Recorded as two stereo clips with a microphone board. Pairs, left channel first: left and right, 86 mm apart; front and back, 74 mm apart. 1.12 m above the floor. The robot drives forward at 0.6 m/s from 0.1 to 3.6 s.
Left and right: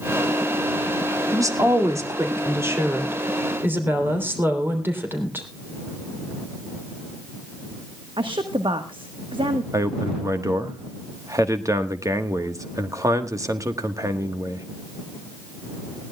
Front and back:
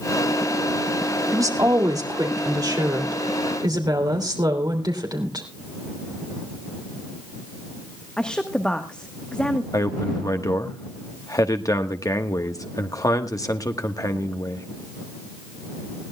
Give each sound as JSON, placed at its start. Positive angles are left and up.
{"t": 1.3, "sound": "a woman speaking", "azimuth_deg": -140, "distance_m": 2.0}
{"t": 8.2, "sound": "a woman speaking", "azimuth_deg": -80, "distance_m": 1.3}
{"t": 9.7, "sound": "a man speaking", "azimuth_deg": -40, "distance_m": 1.3}